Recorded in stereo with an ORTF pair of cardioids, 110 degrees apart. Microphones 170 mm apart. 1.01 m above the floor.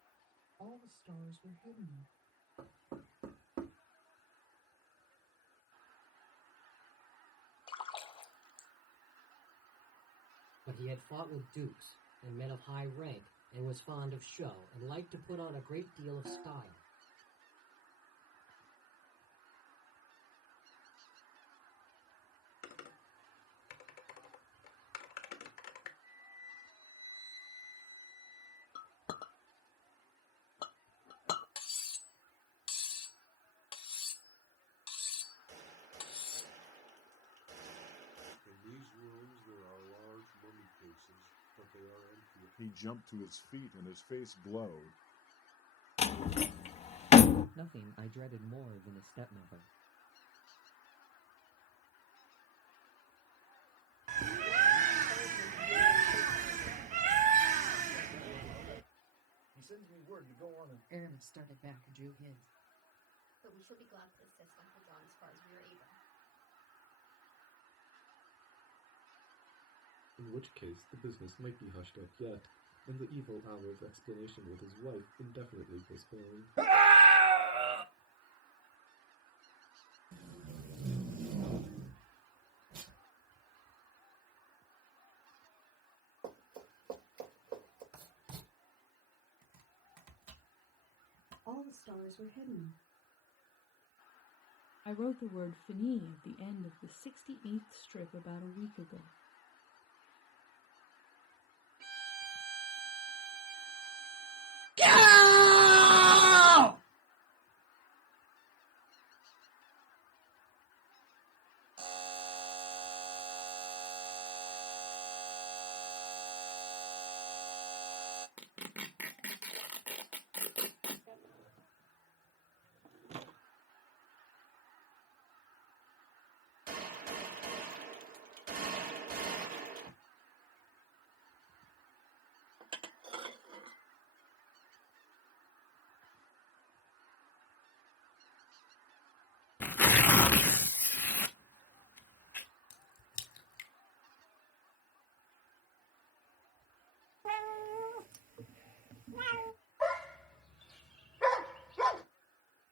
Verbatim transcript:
All the stars were hidden. But he had fought with dukes and men of high rank, and was fond of show, and liked to put on a great deal of style. But they are empty. He jumped to his feet and his face glowed. Nothing I dreaded more than a stepmother. He sends me word to go on, and Aramis started back and drew his. But we shall be glad to assist Uncle John as far as we are able. In which case the business might be hushed up yet, and the evil hour of explanation with his wife indefinitely postponed. All the stars were hidden. I wrote the word "finis" at the end of the sixty-eighth strip about a week ago.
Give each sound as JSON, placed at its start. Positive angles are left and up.
{"t": 0.6, "sound": "a woman speaking", "azimuth_deg": -60, "distance_m": 4.5}
{"t": 2.6, "sound": "knocking", "azimuth_deg": -70, "distance_m": 2.5}
{"t": 7.7, "sound": "a splash", "azimuth_deg": 30, "distance_m": 0.7}
{"t": 10.7, "sound": "a man speaking", "azimuth_deg": -65, "distance_m": 4.5}
{"t": 16.2, "sound": "a snare drum", "azimuth_deg": -30, "distance_m": 2.5}
{"t": 22.6, "sound": "typing on a keyboard", "azimuth_deg": 70, "distance_m": 1.6}
{"t": 26.0, "sound": "a flute", "azimuth_deg": -30, "distance_m": 2.5}
{"t": 28.8, "sound": "a clink", "azimuth_deg": 60, "distance_m": 0.9}
{"t": 31.6, "sound": "cutlery clinking", "azimuth_deg": 35, "distance_m": 0.8}
{"t": 35.5, "sound": "a gunshot", "azimuth_deg": -45, "distance_m": 3.0}
{"t": 38.5, "sound": "a man speaking", "azimuth_deg": -40, "distance_m": 2.5}
{"t": 42.6, "sound": "a man speaking", "azimuth_deg": 20, "distance_m": 0.7}
{"t": 46.0, "sound": "a door slam", "azimuth_deg": 40, "distance_m": 0.9}
{"t": 47.5, "sound": "a man speaking", "azimuth_deg": -35, "distance_m": 0.7}
{"t": 54.1, "sound": "a bird", "azimuth_deg": -50, "distance_m": 0.7}
{"t": 59.5, "sound": "a man speaking", "azimuth_deg": -50, "distance_m": 3.5}
{"t": 60.9, "sound": "a woman speaking", "azimuth_deg": -60, "distance_m": 1.6}
{"t": 63.4, "sound": "a woman speaking", "azimuth_deg": -70, "distance_m": 4.5}
{"t": 70.2, "sound": "a man speaking", "azimuth_deg": -35, "distance_m": 3.0}
{"t": 76.6, "sound": "a scream", "azimuth_deg": -45, "distance_m": 3.5}
{"t": 80.1, "sound": "tape being pulled", "azimuth_deg": -55, "distance_m": 1.7}
{"t": 86.2, "sound": "running footsteps", "azimuth_deg": -70, "distance_m": 4.5}
{"t": 87.9, "sound": "writing", "azimuth_deg": -65, "distance_m": 4.5}
{"t": 89.4, "sound": "chopping", "azimuth_deg": -60, "distance_m": 2.0}
{"t": 91.5, "sound": "a woman speaking", "azimuth_deg": -65, "distance_m": 3.0}
{"t": 94.8, "sound": "a woman speaking", "azimuth_deg": 35, "distance_m": 1.0}
{"t": 101.8, "sound": "a violin", "azimuth_deg": -65, "distance_m": 1.7}
{"t": 104.8, "sound": "a scream", "azimuth_deg": -30, "distance_m": 1.2}
{"t": 111.8, "sound": "a buzzer", "azimuth_deg": -35, "distance_m": 0.7}
{"t": 118.4, "sound": "tearing paper", "azimuth_deg": -10, "distance_m": 1.5}
{"t": 121.1, "sound": "a drawer", "azimuth_deg": -40, "distance_m": 0.7}
{"t": 126.7, "sound": "a gunshot", "azimuth_deg": -60, "distance_m": 2.5}
{"t": 132.6, "sound": "dishes clattering", "azimuth_deg": -30, "distance_m": 0.8}
{"t": 139.6, "sound": "tearing paper", "azimuth_deg": 10, "distance_m": 0.7}
{"t": 142.7, "sound": "a crack", "azimuth_deg": 65, "distance_m": 1.8}
{"t": 147.2, "sound": "a cat meowing", "azimuth_deg": -50, "distance_m": 0.9}
{"t": 149.8, "sound": "a dog barking", "azimuth_deg": 5, "distance_m": 1.4}